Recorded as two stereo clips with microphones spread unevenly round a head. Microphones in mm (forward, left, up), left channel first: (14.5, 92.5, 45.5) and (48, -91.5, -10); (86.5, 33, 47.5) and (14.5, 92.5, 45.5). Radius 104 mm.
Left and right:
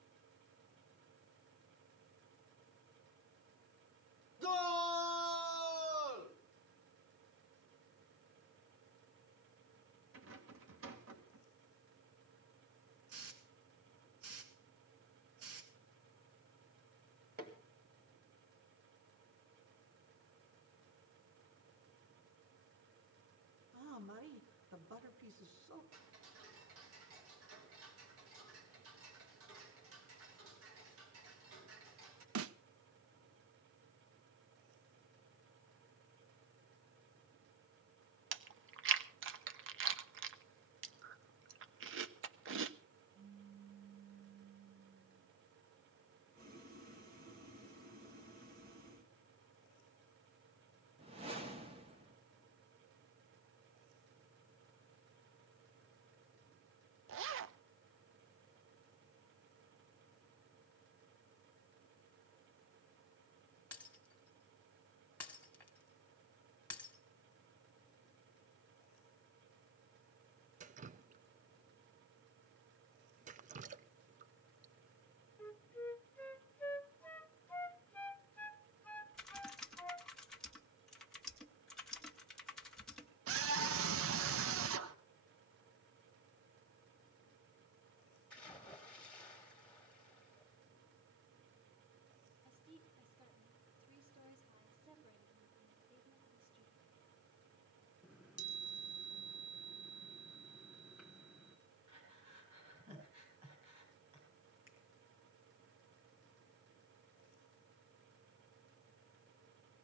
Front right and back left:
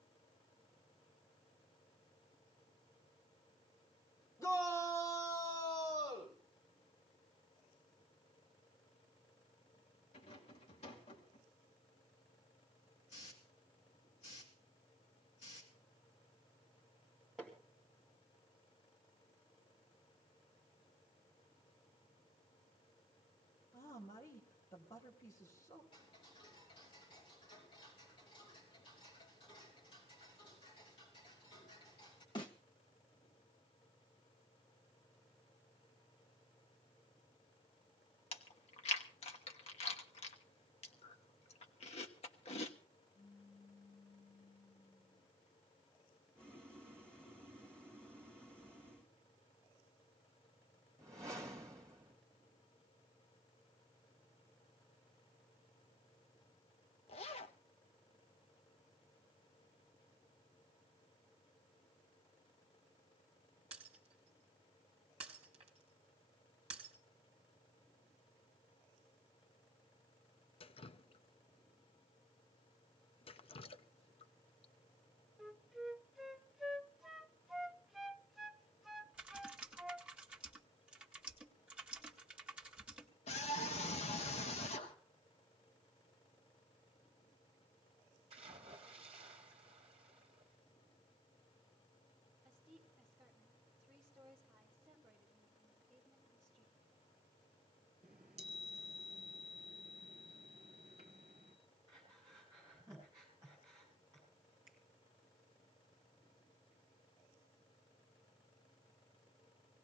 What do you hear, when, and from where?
4.4 s a shout: 110° right, 6 m; by 6.3 s 95° right, 7 m
10.1 s a rattle: 65° right, 2.5 m
13.1 s a hiss: 80° right, 3 m
17.4 s hammering: 130° right, 3 m
23.7 s a woman speaking: 110° right, 3.5 m
25.9 s ticking: 90° right, 4.5 m
32.4 s a snare drum: 105° right, 0.8 m
38.3 s chewing: 55° right, 1.1 m
43.1 s a pop: 50° right, 2.0 m
46.4 s boiling: 135° right, 2.5 m
51.0 s a whoosh: 150° right, 1.5 m
57.1 s a zipper: 55° right, 0.6 m
63.7 s breaking glass: 170° left, 1.9 m
70.6 s dripping: 25° right, 0.5 m
75.4 s a flute: 55° left, 0.6 m
79.1 s typing on a keyboard: 80° left, 1.3 m
83.3 s a scream: 70° right, 1.1 m
88.3 s a splash: 170° left, 1.9 m
92.4 s a woman speaking: 150° right, 3.5 m
98.0 s a chime: 175° right, 2.5 m
101.9 s breathing: 145° right, 7 m
104.7 s a finger snap: 160° right, 3.5 m